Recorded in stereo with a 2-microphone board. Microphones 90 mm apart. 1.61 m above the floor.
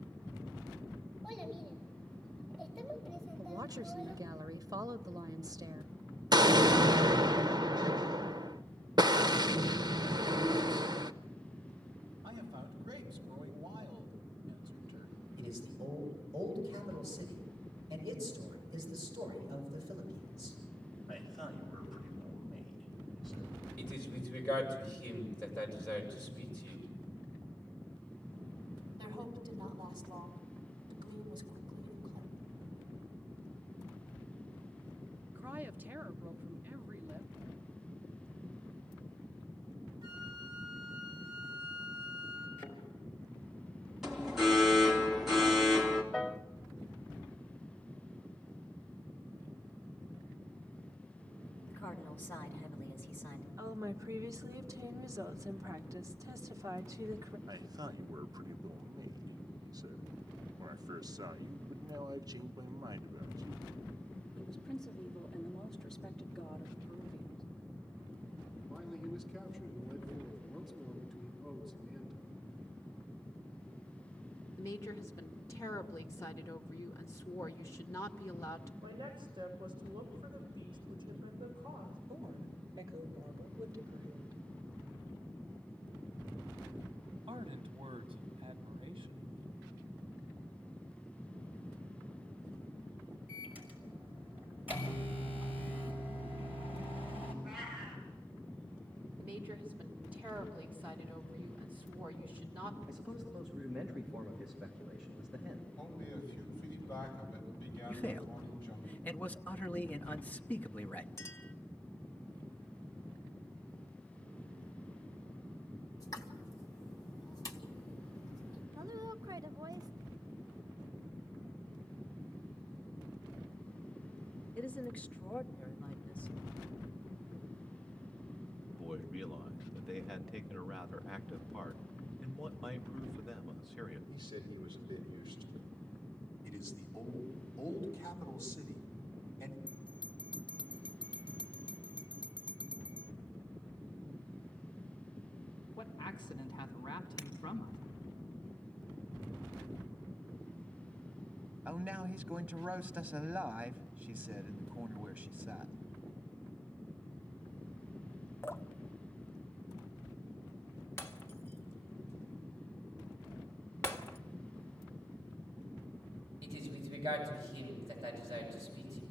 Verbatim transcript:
Hola, miren. Estamos presentando... The watchers in the gallery followed the lion's stare. I have found grapes growing wild, answered Turkey. It is the old, old capital city, and its story is the story of the Philippines. I thought you were pretty well made, he said. It is with regard to him that I desire to speak to you. Their hope did not last long. The gloom was quickly overcome. A cry of terror broke from every lip. The Cardinal sighed heavily as he signed. All my previously obtained results in practice testify to the correct... I thought you were pretty well made, he said, when I first saw you, but now I've changed my mind about you. He was Prince of Evil and the most respected god of the Peruvians. Finally, he was captured and led forth once more between Oates and Anton. The Major has been terribly excited over you and swore you should not be allowed to... My next step was to look for the beast which had been the cause. Thorn, echoed Barbara Woodbury. Ardent words of admiration. The Major has been terribly excited over you and swore you should not... I suppose the most rudimentary form of his speculation was the hen. Only a few feet back of it began the morning jump. It was utterly and unspeakably right. Hello, cried a voice. It is an extraordinary likeness. The boys realized that they had taken a rather active part in what might prove for them a serious. He said he was a bit used to it. It is the old, old capital city, and what accident hath wrapped him from it? Oh, now he's going to roast us alive, she said in the corner where she sat. It is with regard to him that I desire to speak to you.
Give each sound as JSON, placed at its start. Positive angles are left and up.
{"t": 1.2, "sound": "a child speaking", "side_deg": 0, "distance_m": 5.0}
{"t": 3.4, "sound": "a woman speaking", "side_deg": -45, "distance_m": 0.7}
{"t": 6.3, "sound": "an explosion", "side_deg": -50, "distance_m": 0.8}
{"t": 12.2, "sound": "a man speaking", "side_deg": -50, "distance_m": 4.5}
{"t": 15.4, "sound": "a man speaking", "side_deg": -40, "distance_m": 6.5}
{"t": 21.1, "sound": "a man speaking", "side_deg": 0, "distance_m": 8.5}
{"t": 23.8, "sound": "a man speaking", "side_deg": 15, "distance_m": 8.0}
{"t": 29.0, "sound": "a woman speaking", "side_deg": -50, "distance_m": 4.5}
{"t": 35.4, "sound": "a woman speaking", "side_deg": -20, "distance_m": 0.7}
{"t": 40.0, "sound": "a flute", "side_deg": -50, "distance_m": 9.0}
{"t": 42.6, "sound": "a thud", "side_deg": 25, "distance_m": 4.5}
{"t": 44.0, "sound": "an alarm", "side_deg": 0, "distance_m": 3.0}
{"t": 46.1, "sound": "a piano", "side_deg": 5, "distance_m": 1.6}
{"t": 51.7, "sound": "a woman speaking", "side_deg": 25, "distance_m": 3.5}
{"t": 53.6, "sound": "a woman speaking", "side_deg": -35, "distance_m": 1.2}
{"t": 57.5, "sound": "a man speaking", "side_deg": -45, "distance_m": 0.8}
{"t": 64.3, "sound": "a woman speaking", "side_deg": 5, "distance_m": 3.5}
{"t": 68.7, "sound": "a man speaking", "side_deg": 0, "distance_m": 4.5}
{"t": 74.6, "sound": "a woman speaking", "side_deg": 35, "distance_m": 1.7}
{"t": 78.8, "sound": "a woman speaking", "side_deg": -60, "distance_m": 8.5}
{"t": 82.1, "sound": "a woman speaking", "side_deg": -40, "distance_m": 4.0}
{"t": 87.3, "sound": "a man speaking", "side_deg": -70, "distance_m": 1.5}
{"t": 93.3, "sound": "a microwave", "side_deg": -20, "distance_m": 6.0}
{"t": 97.4, "sound": "a cat meowing", "side_deg": -10, "distance_m": 8.0}
{"t": 99.2, "sound": "a woman speaking", "side_deg": -20, "distance_m": 5.5}
{"t": 102.9, "sound": "a man speaking", "side_deg": -5, "distance_m": 1.9}
{"t": 105.8, "sound": "a man speaking", "side_deg": 20, "distance_m": 9.0}
{"t": 107.9, "sound": "a man speaking", "side_deg": 20, "distance_m": 1.0}
{"t": 111.2, "sound": "a clink", "side_deg": 35, "distance_m": 1.8}
{"t": 116.0, "sound": "a pop", "side_deg": 40, "distance_m": 1.8}
{"t": 118.8, "sound": "a woman speaking", "side_deg": -40, "distance_m": 0.7}
{"t": 124.5, "sound": "a woman speaking", "side_deg": 15, "distance_m": 0.8}
{"t": 128.7, "sound": "a man speaking", "side_deg": 0, "distance_m": 1.2}
{"t": 134.1, "sound": "a man speaking", "side_deg": -55, "distance_m": 6.0}
{"t": 136.4, "sound": "a man speaking", "side_deg": 30, "distance_m": 3.5}
{"t": 139.7, "sound": "a bell", "side_deg": 55, "distance_m": 0.5}
{"t": 145.8, "sound": "a man speaking", "side_deg": 55, "distance_m": 1.5}
{"t": 147.2, "sound": "breaking glass", "side_deg": 40, "distance_m": 3.5}
{"t": 151.7, "sound": "a man speaking", "side_deg": -10, "distance_m": 0.6}
{"t": 158.4, "sound": "dripping", "side_deg": 30, "distance_m": 0.6}
{"t": 161.0, "sound": "breaking glass", "side_deg": 30, "distance_m": 1.4}
{"t": 166.4, "sound": "a man speaking", "side_deg": -35, "distance_m": 9.0}